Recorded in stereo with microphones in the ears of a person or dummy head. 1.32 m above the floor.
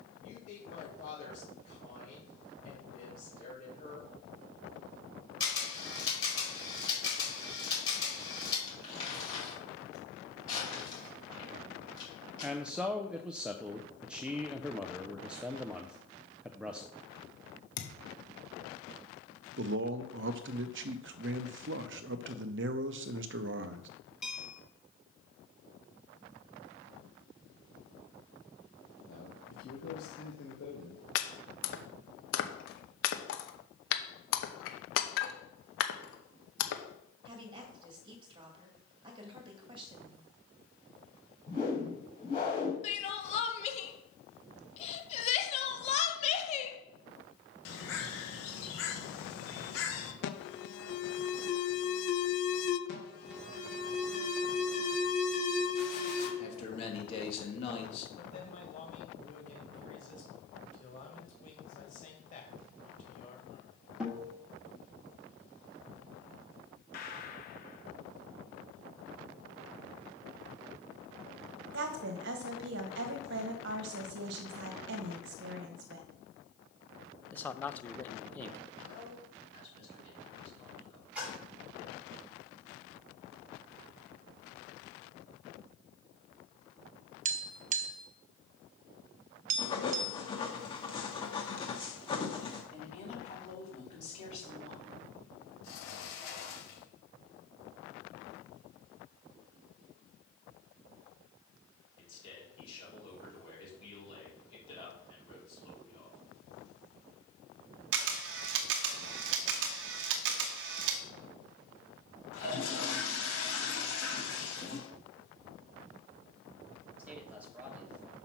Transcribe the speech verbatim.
You think my father's kind and Mim stared at her? And so it was settled that she and her mother were to spend the month at Brussels. The long, obstinate cheeks ran flush up to the narrow, sinister eyes. Now, if you go see anything about it. Having acted as eavesdropper, I could hardly question them. They don't love me! They don't love me! After many days and nights, then my longing grew again irresistible, till on its wings I sank back to your arms. That's been S O P on every planet our association's had any experience with. This ought not to be written in ink. And Anna Pavlovna can scarcely walk. Instead, he shuffled over to where his wheel lay, picked it up, and rode slowly off. Stated less broadly,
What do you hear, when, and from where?
0.2 s a woman speaking: 45° left (ahead or behind), 3.5 m
5.4 s a camera shutter: 25° left (ahead or behind), 4.5 m
8.7 s crumpling: 30° left (ahead or behind), 4.5 m
12.4 s a man speaking: 10° right (ahead or behind), 0.5 m
17.8 s a thud: 60° left (ahead or behind), 1.3 m
19.6 s a man speaking: 60° right (ahead or behind), 0.6 m
24.2 s a bell: 5° right (ahead or behind), 1.0 m
29.1 s a man speaking: 70° left (ahead or behind), 1.4 m
31.1 s chopping: 70° left (ahead or behind), 0.9 m
37.2 s a woman speaking: 35° right (ahead or behind), 1.9 m
41.5 s a whoosh: 30° left (ahead or behind), 5 m
42.8 s crying: 35° left (ahead or behind), 1.0 m
47.6 s a bird: 80° left, 1.2 m
50.2 s an alarm: 55° left (ahead or behind), 0.6 m
52.9 s an alarm: 55° left (ahead or behind), 2 m
56.4 s a man speaking: 35° left (ahead or behind), 1.9 m
58.2 s a man speaking: 45° left (ahead or behind), 1.8 m
64.0 s a guitar: 5° right (ahead or behind), 2 m
66.9 s a gunshot: 55° left (ahead or behind), 0.9 m
71.7 s a woman speaking: 65° right (ahead or behind), 1.1 m
77.3 s a man speaking: 10° left (ahead or behind), 0.5 m
78.8 s a man speaking: 35° left (ahead or behind), 5.5 m
81.2 s a splash: 10° right (ahead or behind), 3 m
87.2 s tapping: 35° right (ahead or behind), 0.5 m
89.6 s writing: 30° left (ahead or behind), 1.2 m
92.7 s a woman speaking: 40° left (ahead or behind), 5 m
95.6 s a sliding door: 85° left, 2 m
102.0 s a man speaking: 30° left (ahead or behind), 4 m
107.9 s a camera shutter: 60° right (ahead or behind), 0.8 m
112.3 s a toilet flushing: 85° left, 4 m
117.0 s a man speaking: 15° right (ahead or behind), 2.0 m